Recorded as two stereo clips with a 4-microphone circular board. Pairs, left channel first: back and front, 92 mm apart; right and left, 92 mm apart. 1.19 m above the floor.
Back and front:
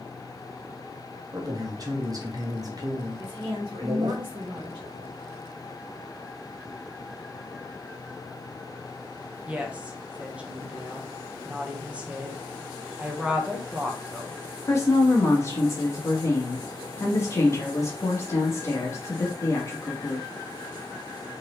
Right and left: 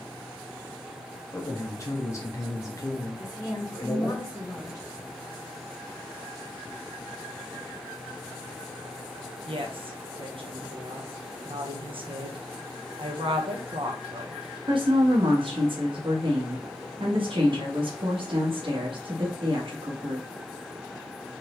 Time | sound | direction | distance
1.3 | a man speaking | 40° right | 1.1 m
3.2 | a woman speaking | 30° right | 1.4 m
9.5 | a woman speaking | 75° left | 1.0 m
14.7 | a woman speaking | 120° left | 1.2 m